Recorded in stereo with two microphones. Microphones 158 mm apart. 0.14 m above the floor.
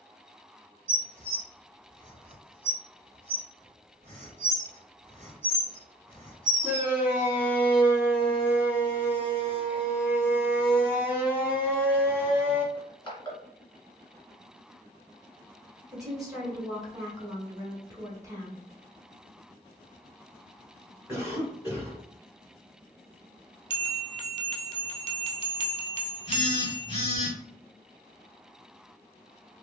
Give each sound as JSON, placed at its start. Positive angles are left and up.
{"t": 0.9, "sound": "dishes clattering", "side_deg": -45, "distance_m": 1.1}
{"t": 6.6, "sound": "a shout", "side_deg": -10, "distance_m": 1.0}
{"t": 12.8, "sound": "crushing", "side_deg": 30, "distance_m": 2.0}
{"t": 15.9, "sound": "a woman speaking", "side_deg": -20, "distance_m": 1.4}
{"t": 21.1, "sound": "a cough", "side_deg": -15, "distance_m": 1.6}
{"t": 23.7, "sound": "a bell", "side_deg": -50, "distance_m": 0.5}
{"t": 26.3, "sound": "a phone buzzing", "side_deg": 35, "distance_m": 2.0}